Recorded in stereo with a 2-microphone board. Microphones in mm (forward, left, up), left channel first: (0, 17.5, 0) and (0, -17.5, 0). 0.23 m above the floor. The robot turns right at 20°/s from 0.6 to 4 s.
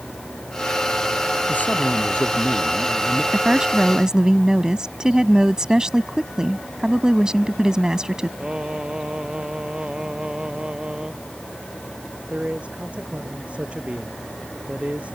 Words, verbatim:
The first row, as Levine noticed, Tit had mowed specially quickly, probably wishing to put his master to... There is consequently such a being, that is,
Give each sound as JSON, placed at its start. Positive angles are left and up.
{"t": 1.5, "sound": "a man speaking", "azimuth_deg": 130}
{"t": 3.3, "sound": "a woman speaking", "side_deg": -30}
{"t": 8.4, "sound": "singing", "side_deg": -25}
{"t": 12.3, "sound": "a man speaking", "side_deg": -35}